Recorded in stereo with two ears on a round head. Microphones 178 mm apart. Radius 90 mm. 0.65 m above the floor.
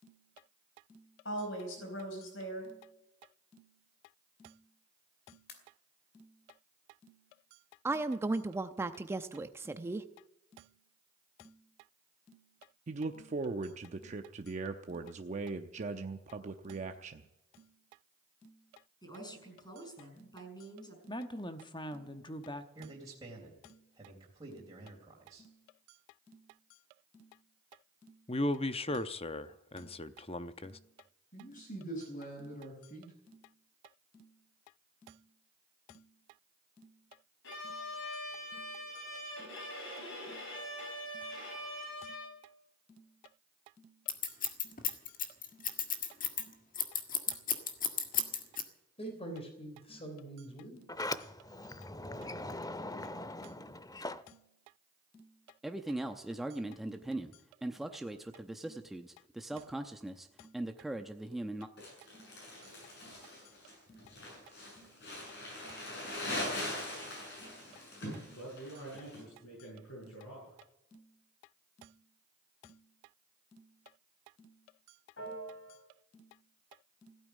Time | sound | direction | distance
1.2 | a woman speaking | 65° left (ahead or behind) | 4.5 m
5.5 | a pop | 55° left (ahead or behind) | 2.5 m
7.8 | a woman speaking | 15° right (ahead or behind) | 0.6 m
12.9 | a man speaking | 35° right (ahead or behind) | 0.7 m
19.0 | a woman speaking | 25° left (ahead or behind) | 6 m
21.1 | a woman speaking | 25° left (ahead or behind) | 1.0 m
22.8 | a man speaking | 20° right (ahead or behind) | 3.5 m
28.3 | a man speaking | 30° left (ahead or behind) | 0.6 m
31.3 | a man speaking | 40° left (ahead or behind) | 5 m
37.4 | a violin | 75° left (ahead or behind) | 6 m
44.1 | scissors | 45° left (ahead or behind) | 1.6 m
49.0 | a man speaking | 30° left (ahead or behind) | 3.5 m
50.9 | a sliding door | 20° left (ahead or behind) | 0.5 m
55.6 | a man speaking | centre (ahead or behind) | 0.7 m
61.8 | crumpling | 60° left (ahead or behind) | 7.5 m
68.3 | a man speaking | 85° left | 7.5 m
75.2 | a piano | 70° left (ahead or behind) | 5 m